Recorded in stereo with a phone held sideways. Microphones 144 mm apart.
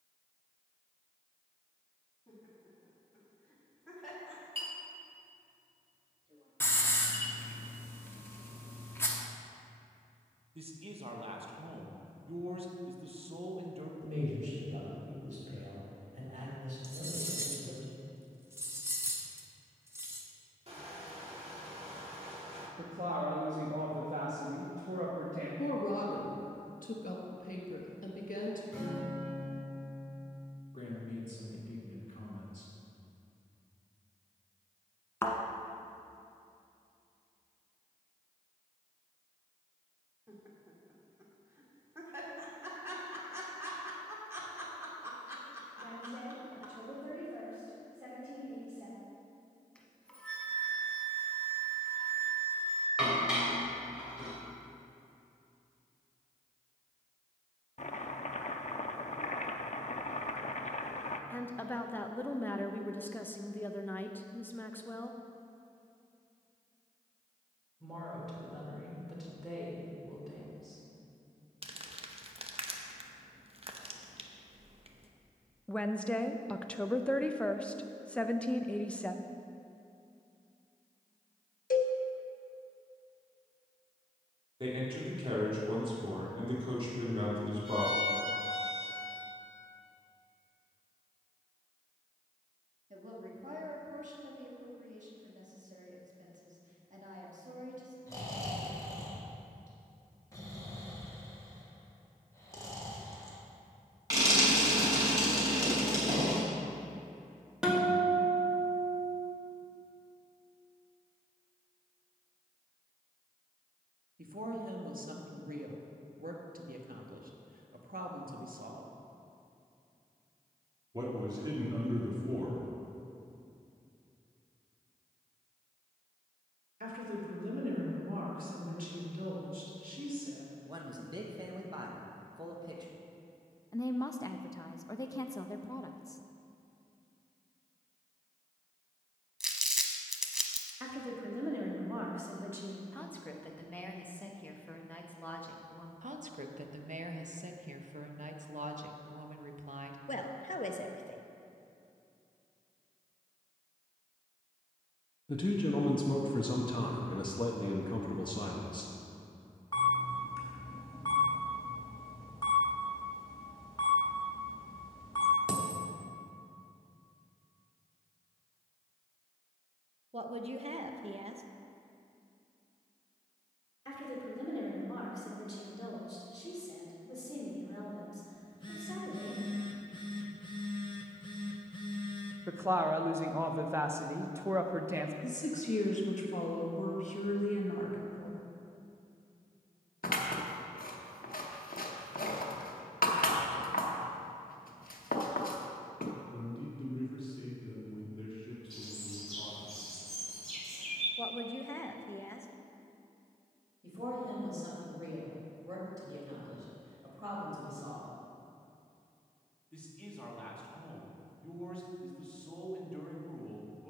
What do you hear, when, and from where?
2.3 s laughter: 25° left (ahead or behind), 2.5 m; by 4.4 s 10° right (ahead or behind), 2.0 m
4.5 s a clink: 40° right (ahead or behind), 2 m
6.6 s a hiss: 15° left (ahead or behind), 1.1 m
10.6 s a man speaking: 45° right (ahead or behind), 1.0 m
14.0 s a man speaking: 55° right (ahead or behind), 3 m
16.8 s cutlery clinking: 15° right (ahead or behind), 0.8 m
20.7 s crushing: 45° right (ahead or behind), 1.8 m
22.8 s a woman speaking: 55° right (ahead or behind), 1.1 m
25.6 s a woman speaking: 70° left (ahead or behind), 1.1 m
28.7 s a guitar: 10° left (ahead or behind), 3.5 m
30.7 s a man speaking: 40° left (ahead or behind), 1.8 m
35.2 s a thud: 15° left (ahead or behind), 1.3 m
40.3 s laughter: 20° right (ahead or behind), 2.5 m
45.8 s a woman speaking: 15° right (ahead or behind), 2.5 m
49.8 s a flute: 5° left (ahead or behind), 1.2 m
53.0 s dishes clattering: 5° right (ahead or behind), 2.5 m
57.8 s chopping: 55° left (ahead or behind), 0.6 m
61.3 s a woman speaking: 15° left (ahead or behind), 0.7 m
67.8 s a woman speaking: centre (ahead or behind), 3.5 m
71.6 s crumpling: 40° right (ahead or behind), 0.8 m
75.7 s a woman speaking: 10° left (ahead or behind), 0.5 m
81.7 s a cowbell: 80° left, 0.8 m
84.6 s a man speaking: 35° right (ahead or behind), 2.5 m
87.6 s a violin: centre (ahead or behind), 4 m
92.9 s a woman speaking: 60° right (ahead or behind), 1.5 m
98.1 s snoring: 20° left (ahead or behind), 1.8 m
104.1 s frying: 25° right (ahead or behind), 3.5 m
107.6 s a guitar: 5° right (ahead or behind), 1.7 m
114.2 s a woman speaking: 80° right, 1.1 m
120.9 s a man speaking: 25° right (ahead or behind), 1.9 m
126.8 s a woman speaking: 70° right (ahead or behind), 2.5 m
130.7 s a man speaking: 30° right (ahead or behind), 1.1 m
133.7 s a woman speaking: 25° left (ahead or behind), 0.6 m
139.4 s crumpling: 5° right (ahead or behind), 1.0 m
140.8 s a woman speaking: 15° right (ahead or behind), 1.7 m
142.9 s a woman speaking: 10° left (ahead or behind), 1.1 m
146.0 s a woman speaking: 60° right (ahead or behind), 0.8 m
150.1 s a woman speaking: 60° left (ahead or behind), 0.8 m
155.3 s a man speaking: 35° left (ahead or behind), 0.8 m
159.7 s a camera shutter: 30° left (ahead or behind), 2.5 m
165.5 s a dropped coin: 5° right (ahead or behind), 1.0 m
170.1 s a woman speaking: 45° right (ahead or behind), 0.6 m
173.8 s a woman speaking: 30° left (ahead or behind), 3 m
178.3 s a phone buzzing: 35° left (ahead or behind), 1.1 m
182.5 s a woman speaking: 15° right (ahead or behind), 0.6 m
185.2 s a woman speaking: 60° left (ahead or behind), 1.2 m
190.0 s scissors: 80° left, 1.0 m
196.3 s a man speaking: 40° left (ahead or behind), 2 m
198.7 s a bird: centre (ahead or behind), 4 m
201.2 s a woman speaking: 20° left (ahead or behind), 0.7 m
203.8 s a woman speaking: 25° right (ahead or behind), 3.5 m
209.7 s a man speaking: 10° left (ahead or behind), 2.0 m